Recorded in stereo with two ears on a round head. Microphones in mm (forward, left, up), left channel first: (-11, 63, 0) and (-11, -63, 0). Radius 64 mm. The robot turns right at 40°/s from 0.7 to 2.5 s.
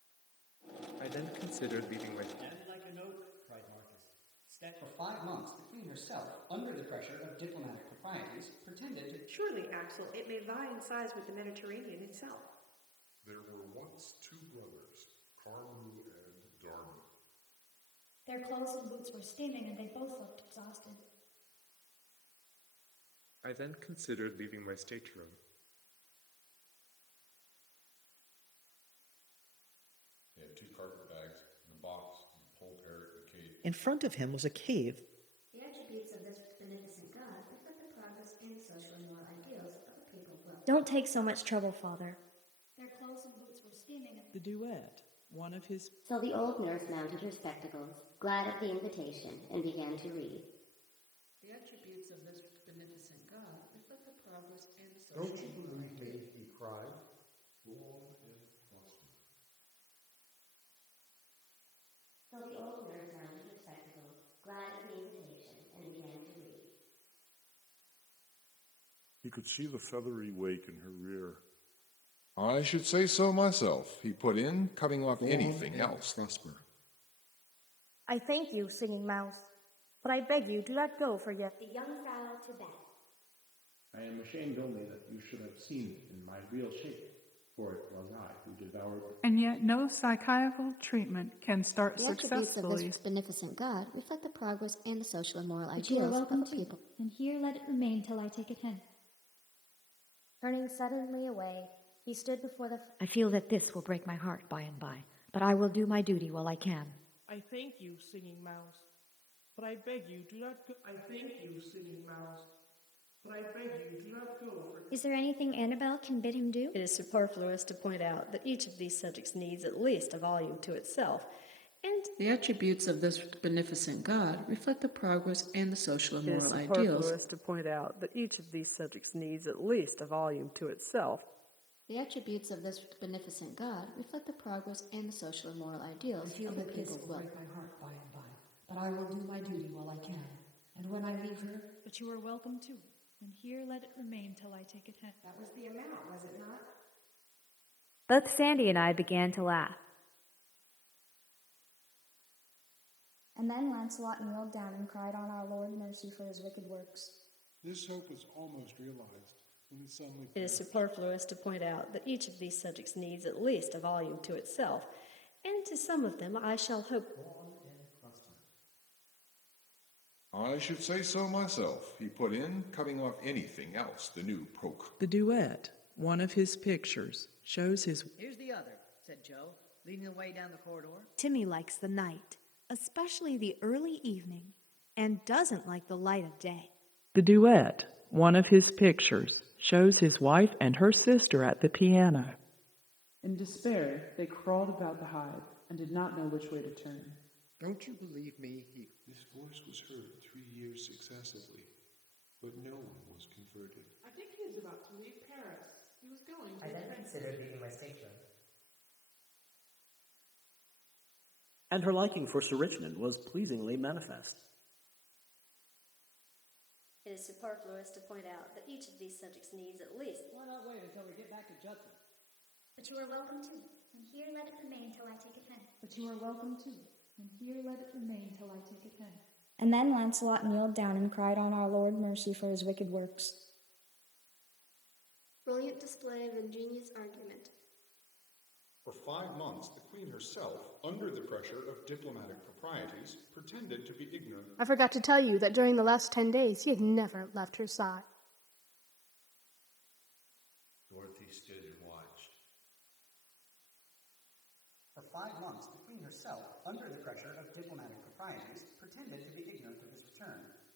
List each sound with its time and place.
1.0 s a man speaking: 50° left, 1.4 m; by 2.3 s 105° left, 1.4 m
2.4 s a man speaking: 60° right (ahead or behind), 5.5 m; by 4.7 s 65° right (ahead or behind), 5.5 m
4.8 s a man speaking: 35° right (ahead or behind), 5.5 m
9.3 s a woman speaking: 70° right (ahead or behind), 3.5 m
13.2 s a man speaking: 80° right, 4.5 m
18.3 s a woman speaking: 55° left (ahead or behind), 7 m
23.4 s a man speaking: 80° right, 1.3 m
30.4 s a man speaking: 45° left (ahead or behind), 5 m
33.6 s a man speaking: 55° right (ahead or behind), 0.6 m
35.5 s a woman speaking: 85° right, 5.5 m
40.7 s a woman speaking: 50° right (ahead or behind), 1.1 m
42.8 s a woman speaking: 55° left (ahead or behind), 8.5 m
44.3 s a woman speaking: 50° left (ahead or behind), 1.4 m
46.0 s a woman speaking: 30° left (ahead or behind), 2 m
51.4 s a woman speaking: 75° right (ahead or behind), 5 m
55.1 s a man speaking: 25° right (ahead or behind), 3.5 m
57.6 s a man speaking: 65° right (ahead or behind), 8.5 m
62.3 s a woman speaking: 15° right (ahead or behind), 8.5 m
69.2 s a man speaking: 15° right (ahead or behind), 1.0 m
72.4 s a man speaking: 40° left (ahead or behind), 0.9 m
75.2 s a man speaking: 75° left (ahead or behind), 1.4 m
78.1 s a woman speaking: 20° right (ahead or behind), 1.2 m
81.6 s a woman speaking: 40° left (ahead or behind), 4 m
83.9 s a man speaking: 70° right (ahead or behind), 2.5 m
89.2 s a woman speaking: 15° left (ahead or behind), 1.1 m
92.0 s a woman speaking: 30° right (ahead or behind), 1.0 m
95.8 s a woman speaking: 40° left (ahead or behind), 1.3 m
100.4 s a woman speaking: 25° left (ahead or behind), 1.6 m
103.0 s a woman speaking: 10° left (ahead or behind), 1.0 m
107.3 s a woman speaking: 50° left (ahead or behind), 1.2 m
110.8 s a woman speaking: 80° right, 9 m
114.9 s a woman speaking: 55° left (ahead or behind), 1.3 m
116.7 s a woman speaking: 55° left (ahead or behind), 1.6 m
122.2 s a woman speaking: 80° right, 1.4 m
126.3 s a woman speaking: 15° right (ahead or behind), 0.6 m
131.9 s a woman speaking: 30° left (ahead or behind), 1.9 m
136.2 s a woman speaking: 40° right (ahead or behind), 7 m
141.8 s a woman speaking: 55° left (ahead or behind), 1.9 m
145.2 s a woman speaking: 55° right (ahead or behind), 9 m
148.1 s a woman speaking: 15° left (ahead or behind), 0.7 m
153.4 s a woman speaking: 25° right (ahead or behind), 2 m
157.6 s a man speaking: 55° right (ahead or behind), 2.5 m
160.3 s a woman speaking: 50° left (ahead or behind), 1.7 m
167.2 s a man speaking: 25° left (ahead or behind), 6 m
170.3 s a man speaking: 45° left (ahead or behind), 1.9 m
175.0 s a woman speaking: 75° left (ahead or behind), 0.7 m
178.2 s a man speaking: 75° left (ahead or behind), 1.7 m
181.2 s a woman speaking: 55° left (ahead or behind), 0.6 m
187.2 s a woman speaking: 10° right (ahead or behind), 0.5 m
193.2 s a woman speaking: 30° left (ahead or behind), 1.5 m
197.6 s a man speaking: 65° right (ahead or behind), 1.4 m
199.1 s a man speaking: 50° right (ahead or behind), 3.5 m
204.0 s a woman speaking: 30° right (ahead or behind), 4 m
206.6 s a man speaking: 20° right (ahead or behind), 5 m
211.7 s a man speaking: 15° right (ahead or behind), 1.4 m
217.1 s a woman speaking: centre (ahead or behind), 3.5 m
220.3 s a man speaking: 40° right (ahead or behind), 2 m
222.8 s a woman speaking: 80° right, 5 m
225.8 s a woman speaking: 25° right (ahead or behind), 2.5 m
229.6 s a woman speaking: 45° right (ahead or behind), 1.3 m
235.5 s a woman speaking: 85° left, 3 m
238.9 s a man speaking: 45° left (ahead or behind), 3.5 m
244.6 s a woman speaking: 25° right (ahead or behind), 0.5 m
250.9 s a man speaking: 70° left (ahead or behind), 4.5 m
255.0 s a man speaking: 25° right (ahead or behind), 7.5 m